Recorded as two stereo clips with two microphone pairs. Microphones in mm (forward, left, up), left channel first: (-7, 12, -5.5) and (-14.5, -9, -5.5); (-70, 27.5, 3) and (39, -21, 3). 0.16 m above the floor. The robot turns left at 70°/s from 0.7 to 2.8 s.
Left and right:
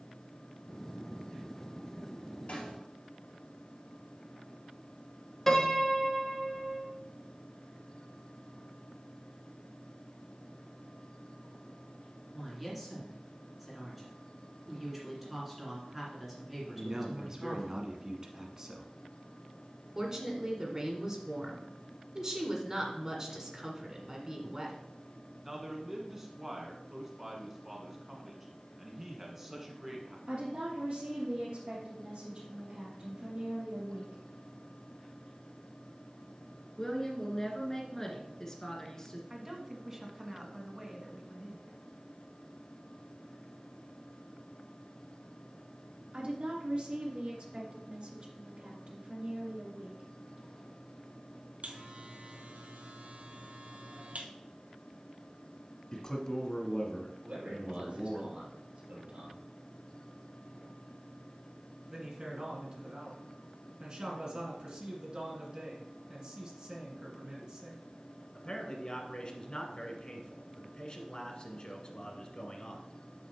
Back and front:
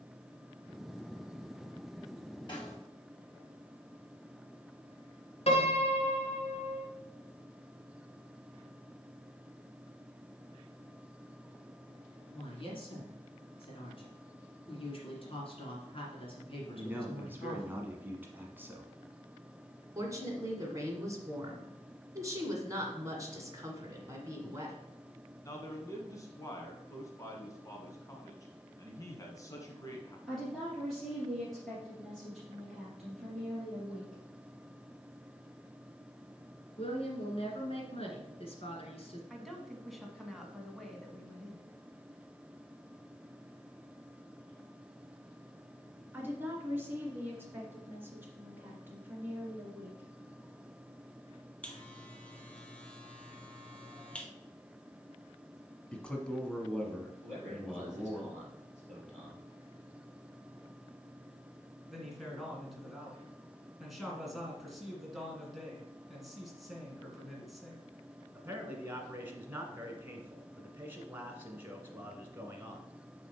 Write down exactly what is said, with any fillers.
Yes, sir, said Archie, who usually tossed off half a dozen papers. You know, it was very naughty of you to act so. Fortunately, the rain was warm, and she was not much discomforted by being wet. Now there lived a squire close by to his father's cottage, and he had such a great house. I did not receive the expected message from the captain for nearly a week. William will never make money, his father used to. I don't think we shall come out by the way that we went in. I did not receive the expected message from the captain for nearly a week. He clicked over a lever. Whoever it was is gone, spoke Tom. Then he fared on into the valley, and Shahrazad perceived the dawn of day, and ceased saying her permitted say. Apparently the operation was not very painful, for the patient laughs and jokes while it was going on.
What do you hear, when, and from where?
2.5 s a snare drum: 110° left, 3.5 m; by 2.8 s 90° left, 3.5 m
5.5 s a piano: 145° left, 1.1 m
12.3 s a woman speaking: 170° left, 1.9 m
16.8 s a man speaking: 85° right, 1.1 m
19.9 s a woman speaking: 65° right, 1.7 m
25.4 s a man speaking: 165° right, 1.2 m
30.3 s a woman speaking: 120° right, 3 m
36.8 s a woman speaking: 140° left, 1.6 m
39.3 s a woman speaking: 115° right, 1.2 m
46.1 s a woman speaking: 95° right, 2 m
51.6 s a buzzer: 125° right, 0.9 m
55.9 s a man speaking: 85° left, 1.2 m
57.2 s a man speaking: 110° right, 4 m
61.9 s a man speaking: 115° right, 2 m
68.3 s a man speaking: 40° left, 1.3 m